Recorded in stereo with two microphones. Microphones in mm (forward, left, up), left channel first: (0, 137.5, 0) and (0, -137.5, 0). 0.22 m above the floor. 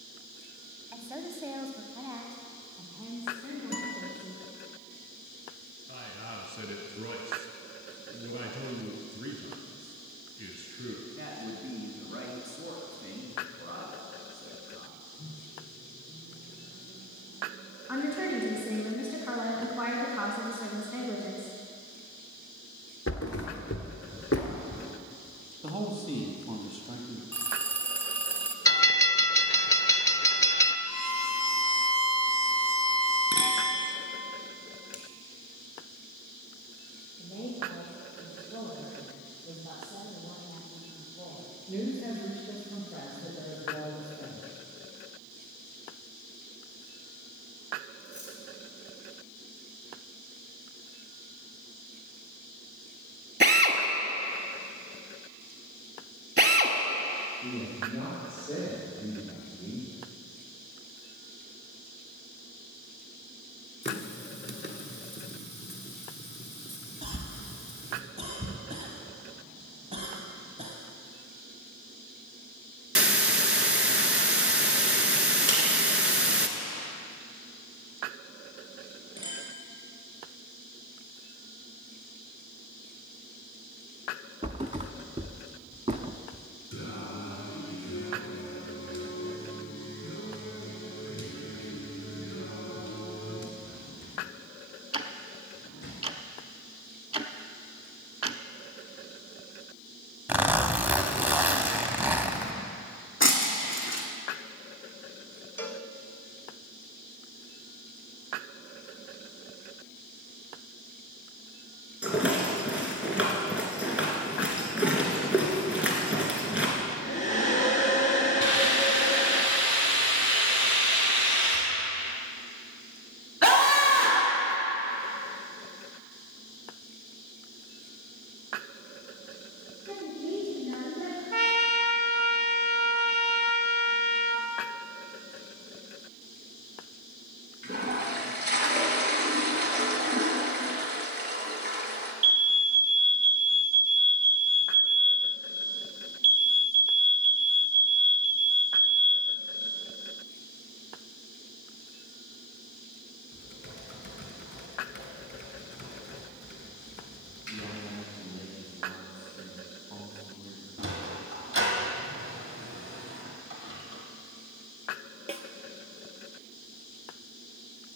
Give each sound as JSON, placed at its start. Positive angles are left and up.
{"t": 0.9, "sound": "a woman speaking", "side_deg": -10, "distance_m": 1.1}
{"t": 3.7, "sound": "a guitar", "side_deg": -60, "distance_m": 1.4}
{"t": 5.9, "sound": "a man speaking", "side_deg": -40, "distance_m": 2.0}
{"t": 11.2, "sound": "a man speaking", "side_deg": -45, "distance_m": 2.0}
{"t": 15.2, "sound": "a microwave", "side_deg": 30, "distance_m": 5.5}
{"t": 17.9, "sound": "a woman speaking", "side_deg": -5, "distance_m": 2.0}
{"t": 23.1, "sound": "a thud", "side_deg": 55, "distance_m": 1.4}
{"t": 25.6, "sound": "a man speaking", "side_deg": -25, "distance_m": 1.1}
{"t": 27.3, "sound": "a phone ringing", "side_deg": 5, "distance_m": 0.6}
{"t": 28.6, "sound": "a bell", "side_deg": 15, "distance_m": 0.6}
{"t": 30.9, "sound": "a violin", "side_deg": -10, "distance_m": 4.0}
{"t": 33.3, "sound": "a clink", "side_deg": 60, "distance_m": 2.5}
{"t": 34.9, "sound": "a finger snap", "side_deg": -5, "distance_m": 1.4}
{"t": 37.2, "sound": "a woman speaking", "side_deg": 10, "distance_m": 4.0}
{"t": 41.7, "sound": "a man speaking", "side_deg": -5, "distance_m": 5.0}
{"t": 48.0, "sound": "cutlery clinking", "side_deg": 60, "distance_m": 3.5}
{"t": 53.4, "sound": "a drill", "side_deg": -40, "distance_m": 1.0}
{"t": 57.4, "sound": "a man speaking", "side_deg": -5, "distance_m": 5.5}
{"t": 63.8, "sound": "a running tap", "side_deg": -40, "distance_m": 1.3}
{"t": 67.0, "sound": "a cough", "side_deg": -25, "distance_m": 1.2}
{"t": 73.0, "sound": "a hiss", "side_deg": -50, "distance_m": 0.8}
{"t": 75.5, "sound": "a clap", "side_deg": 45, "distance_m": 2.5}
{"t": 79.2, "sound": "a clink", "side_deg": -20, "distance_m": 3.0}
{"t": 84.4, "sound": "a thud", "side_deg": -25, "distance_m": 0.5}
{"t": 86.7, "sound": "singing", "side_deg": 45, "distance_m": 1.8}
{"t": 93.5, "sound": "a drawer", "side_deg": 40, "distance_m": 3.5}
{"t": 94.9, "sound": "ticking", "side_deg": -20, "distance_m": 0.6}
{"t": 100.3, "sound": "a zipper", "side_deg": -5, "distance_m": 0.8}
{"t": 103.2, "sound": "breaking glass", "side_deg": 45, "distance_m": 2.0}
{"t": 105.6, "sound": "a cowbell", "side_deg": 10, "distance_m": 0.9}
{"t": 112.0, "sound": "a rattle", "side_deg": -5, "distance_m": 2.0}
{"t": 116.8, "sound": "a hair dryer", "side_deg": 30, "distance_m": 2.5}
{"t": 118.4, "sound": "a hiss", "side_deg": 45, "distance_m": 3.0}
{"t": 123.4, "sound": "a scream", "side_deg": -60, "distance_m": 2.0}
{"t": 129.9, "sound": "a woman speaking", "side_deg": -25, "distance_m": 4.5}
{"t": 131.3, "sound": "a trumpet", "side_deg": -35, "distance_m": 0.7}
{"t": 137.6, "sound": "a toilet flushing", "side_deg": -35, "distance_m": 1.4}
{"t": 142.2, "sound": "a fire alarm", "side_deg": -25, "distance_m": 2.0}
{"t": 153.3, "sound": "typing on a keyboard", "side_deg": 40, "distance_m": 2.5}
{"t": 157.5, "sound": "a man speaking", "side_deg": -20, "distance_m": 1.8}
{"t": 160.8, "sound": "a sliding door", "side_deg": -45, "distance_m": 2.0}
{"t": 165.3, "sound": "a snare drum", "side_deg": -25, "distance_m": 0.9}